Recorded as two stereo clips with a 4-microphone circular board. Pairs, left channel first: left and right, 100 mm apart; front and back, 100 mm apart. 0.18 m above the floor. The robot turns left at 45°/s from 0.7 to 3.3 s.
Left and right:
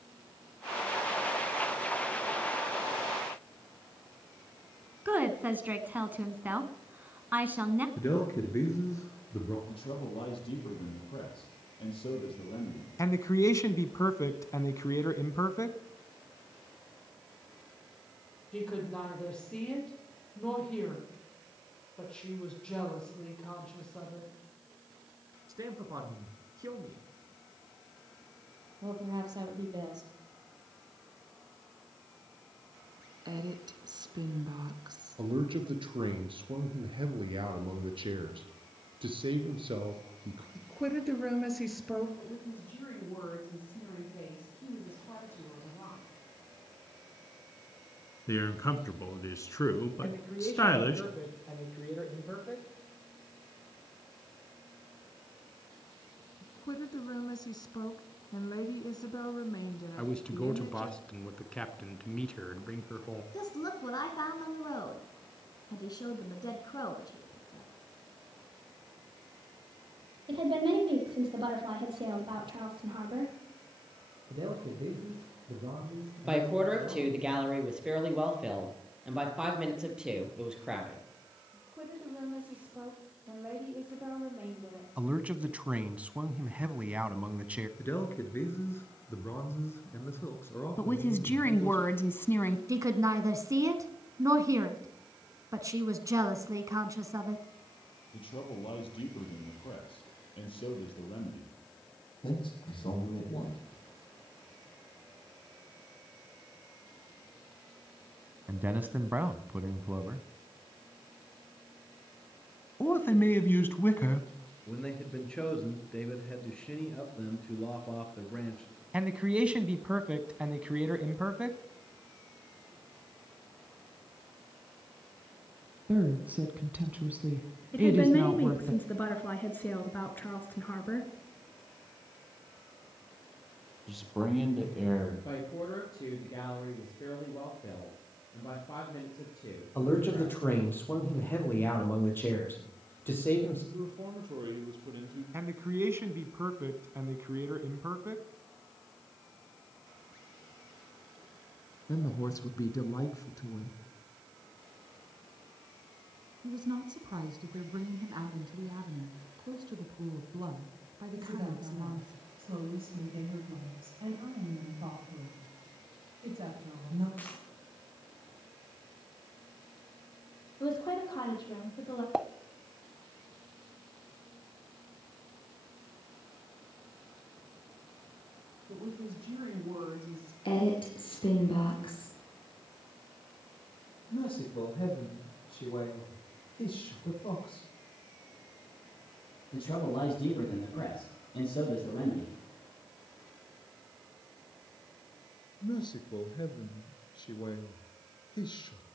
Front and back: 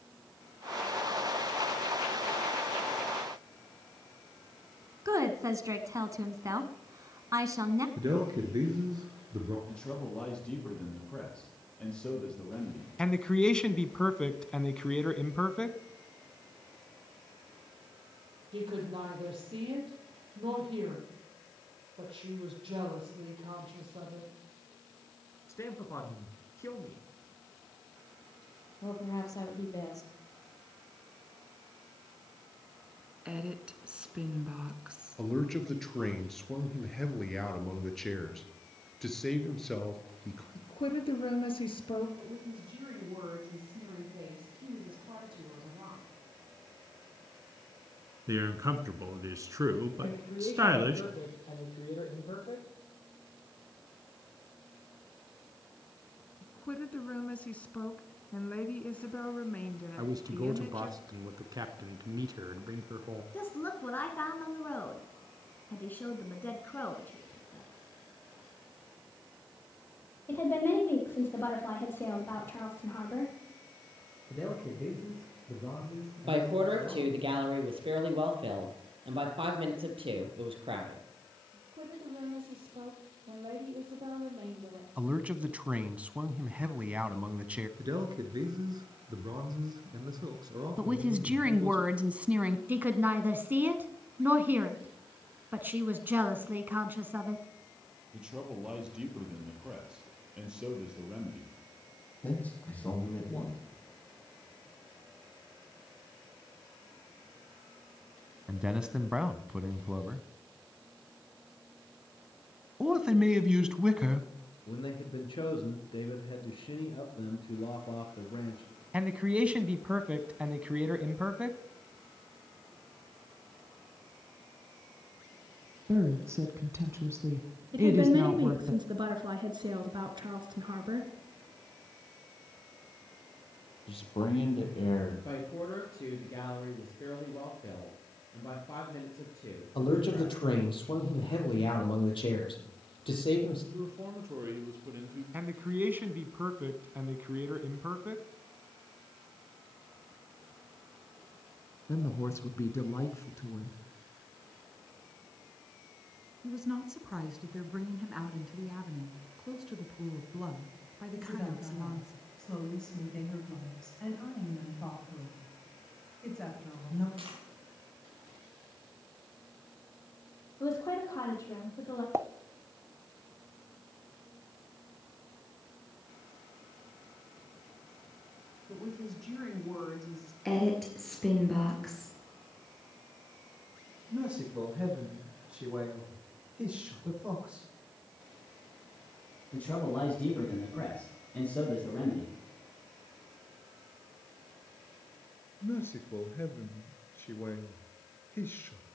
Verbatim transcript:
Good, says Drakestail to himself. I shall never. The delicate vases, the broken. The trouble lies deeper than the press, and so does the remedy. And the creation be perfect, and the creator imperfect? He could neither see it nor hear it, but she was jealously conscious of it. Stamp upon me. Kill me. Well, perhaps that would be best. Edit Spinbox. A lurch of the train swung him heavily out among the chairs. To save himself, he quitted the room as he spoke. With his jeering words and sneering face, he was as far to or not. They are uncomfortable, it is true, but stylish. And the creator imperfect? He quitted the room as he spoke, and Lady Isabel remained in it. I wish to go to Boston with the captain to meet her and bring her home. Just look what I found on the road. And he showed them a dead crow which he picked up. It had been many weeks since the Butterfly had sailed about Charleston Harbor. The delicate vases, the bronzes. By a quarter of two, the gallery was fairly well filled, and by five minutes of two, it was crowded. He quitted the room as he spoke, and Lady Isabel remained in it. A lurch of the train swung him heavily out among the chairs. The delicate vases, the bronzes, and the silks are all. But with his jeering words and sneering, he could neither see it nor hear it. But she was jealously conscious of it. The trouble lies deeper than the press, and so does the remedy. Hence, I saw him at once. And Denniston Brown put in Clover. Or they may have used wicker. When they had been chosen, David had to shinny up them to lop off the branches. And the creation be perfect, and the creator imperfect? Third said contemptuously, It, it is not worth it. It had been many weeks since the Butterfly had sailed about Charleston Harbor. You sprang into air. By a quarter of two, the gallery was fairly well filled, and by five minutes of two... A lurch of the train swung him heavily out among the chairs. To save him... The reformatory he was put into... And the creation be perfect, and the creator imperfect? Then the horse would be delightful to him. He was not surprised at their bringing him out into the avenue, close to the pool of blood, by the cutouts along, slowly smoothing her clothes and eyeing them thoughtfully. It's after all, no. It was quite a cottage room with a look. But with his jeering words, Edit Spinbox. Merciful heaven, she wailed. This shot the fox. The trouble lies deeper than the press, and so does the remedy. Merciful heaven, she wailed. He shot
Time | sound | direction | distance
5.0 | a woman speaking | 150° right | 1.7 m
8.0 | a man speaking | 145° left | 3 m
9.7 | a man speaking | 80° left | 6.5 m
13.0 | a man speaking | 75° left | 1.2 m
18.5 | a woman speaking | 170° left | 6.5 m
25.5 | a man speaking | 50° right | 3 m
28.8 | a woman speaking | 50° right | 4.5 m
33.2 | a woman speaking | 105° right | 2 m
35.2 | a man speaking | 85° right | 3 m
40.5 | a woman speaking | straight ahead | 3.5 m
42.2 | a woman speaking | 160° left | 8.5 m
48.3 | a man speaking | 135° left | 1.7 m
50.0 | a man speaking | 10° left | 7.5 m
56.4 | a woman speaking | 70° left | 1.8 m
60.0 | a man speaking | 165° left | 1.5 m
63.3 | a woman speaking | 65° left | 2 m
70.3 | a woman speaking | 65° right | 6 m
74.3 | a man speaking | 80° right | 5 m
76.3 | a woman speaking | 170° right | 4 m
81.5 | a woman speaking | 160° right | 6.5 m
85.0 | a man speaking | 135° right | 1.1 m
87.8 | a man speaking | 150° left | 2.5 m
90.8 | a woman speaking | 120° left | 1.3 m
92.7 | a woman speaking | 120° right | 1.8 m
98.1 | a man speaking | 100° left | 4 m
102.2 | a man speaking | 70° left | 7.5 m
108.5 | a man speaking | 115° right | 1.0 m
112.8 | a man speaking | 115° left | 1.4 m
114.7 | a man speaking | 10° left | 4 m
118.9 | a man speaking | 135° right | 1.0 m
125.9 | a woman speaking | 150° right | 1.4 m
127.7 | a woman speaking | 160° left | 2.5 m
133.9 | a man speaking | straight ahead | 5 m
135.2 | a woman speaking | 50° left | 3.5 m
139.8 | a man speaking | 25° left | 5.5 m
143.7 | a man speaking | 120° right | 3.5 m
145.3 | a man speaking | 125° right | 1.4 m
151.9 | a woman speaking | 50° left | 1.9 m
156.4 | a woman speaking | 95° right | 2.5 m
161.2 | a woman speaking | 80° right | 9.5 m
167.2 | a dropped coin | 160° left | 6 m
170.6 | a woman speaking | 50° left | 6.5 m
172.1 | a pop | 160° right | 0.5 m
178.7 | a woman speaking | 85° right | 7.5 m
180.4 | a woman speaking | 90° left | 3.5 m
184.1 | a man speaking | 105° left | 7.5 m
189.5 | a man speaking | 75° left | 7 m
195.6 | a man speaking | 65° left | 2 m